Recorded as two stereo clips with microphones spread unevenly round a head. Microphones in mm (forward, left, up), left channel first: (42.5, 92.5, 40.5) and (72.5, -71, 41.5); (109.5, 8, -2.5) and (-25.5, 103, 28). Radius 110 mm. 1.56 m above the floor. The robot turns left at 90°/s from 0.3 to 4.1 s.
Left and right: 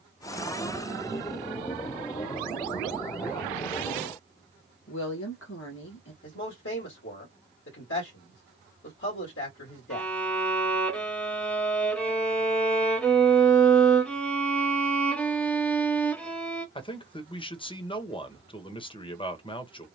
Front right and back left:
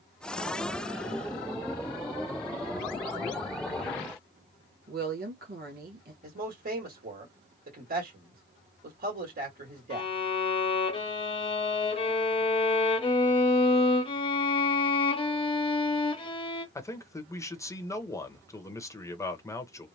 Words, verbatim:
William Carney. His most famous work, The Confessions, was published after his death. I think that we should see no one till the mystery about Mountjoy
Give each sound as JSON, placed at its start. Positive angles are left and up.
{"t": 4.9, "sound": "a woman speaking", "azimuth_deg": 130, "distance_m": 1.3}
{"t": 6.2, "sound": "a man speaking", "azimuth_deg": 115, "distance_m": 1.6}
{"t": 9.9, "sound": "a violin", "azimuth_deg": 20, "distance_m": 1.0}
{"t": 16.8, "sound": "a man speaking", "azimuth_deg": 40, "distance_m": 1.0}